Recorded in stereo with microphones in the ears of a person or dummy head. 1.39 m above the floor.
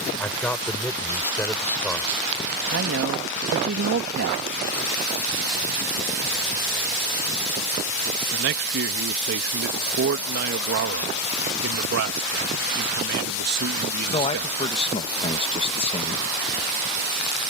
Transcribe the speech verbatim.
I've got the mitten instead of the scarf. I know, but she's an old cat. The next year he was stationed at Fort Niobrara in Nebraska. He commanded the Sioux Indians. No, I prefer to smoke. It's just the same.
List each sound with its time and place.
0.2 s a man speaking: 10° left (ahead or behind)
2.7 s a man speaking: 65° right (ahead or behind)
8.3 s a man speaking: 70° right (ahead or behind)
14.1 s a man speaking: 30° left (ahead or behind)